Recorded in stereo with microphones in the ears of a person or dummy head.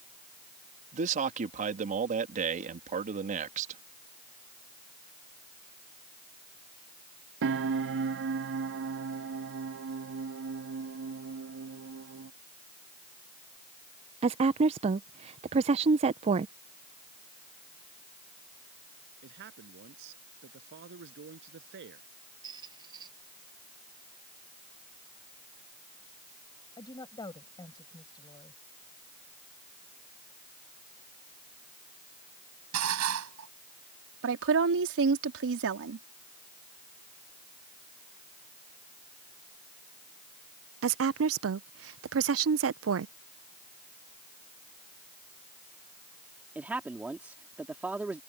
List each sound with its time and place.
0.9 s a man speaking: 50° right (ahead or behind)
7.4 s a piano: 65° right (ahead or behind)
14.2 s a woman speaking: 40° right (ahead or behind)
19.2 s a man speaking: 65° right (ahead or behind)
22.4 s a squeak: 30° right (ahead or behind)
26.8 s a woman speaking: 25° left (ahead or behind)
32.7 s dishes clattering: 75° right (ahead or behind)
34.2 s a woman speaking: 80° right
40.8 s a woman speaking: 65° right (ahead or behind)
46.5 s a man speaking: 5° right (ahead or behind)